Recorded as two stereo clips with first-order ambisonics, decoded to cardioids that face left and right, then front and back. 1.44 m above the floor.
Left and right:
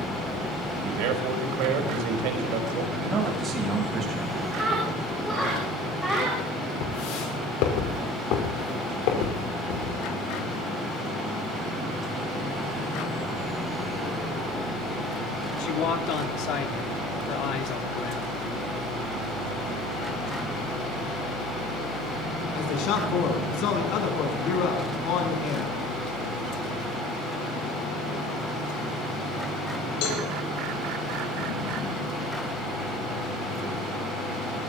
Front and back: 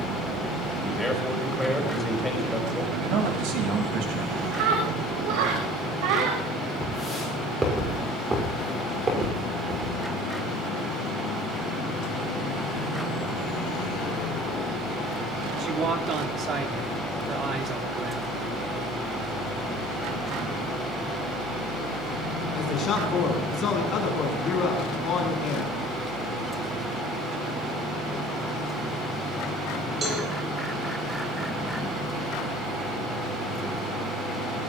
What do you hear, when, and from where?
0.8 s a man speaking: 85° right, 5.5 m
2.9 s a man speaking: 155° right, 7 m
4.5 s a scream: straight behind, 5.5 m
6.8 s footsteps: 95° left, 6.5 m; by 9.9 s 110° left, 6 m
15.6 s a man speaking: 125° left, 2.5 m
22.5 s a man speaking: 60° left, 6.5 m
30.0 s a cowbell: 110° left, 9 m